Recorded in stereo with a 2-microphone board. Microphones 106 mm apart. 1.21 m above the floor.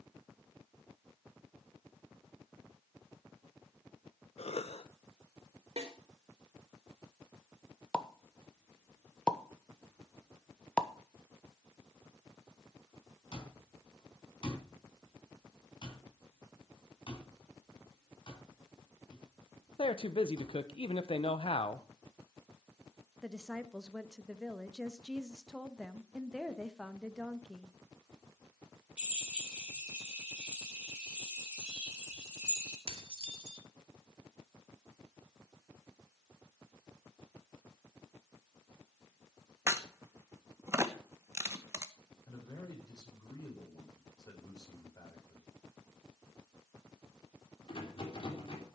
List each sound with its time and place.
4.4 s a cough: 80° left, 0.6 m
5.8 s a snare drum: 80° right, 3.5 m
7.9 s a pop: 10° left (ahead or behind), 1.0 m
13.3 s an alarm clock: 50° left (ahead or behind), 4 m
19.8 s a man speaking: 60° left (ahead or behind), 0.9 m
23.2 s a woman speaking: centre (ahead or behind), 1.0 m
29.0 s a drill: 10° right (ahead or behind), 3 m
32.9 s dishes clattering: 60° right (ahead or behind), 1.7 m
39.7 s a crack: 25° right (ahead or behind), 1.2 m
42.3 s a man speaking: 40° left (ahead or behind), 5.5 m
47.7 s a rattle: 55° left (ahead or behind), 3.5 m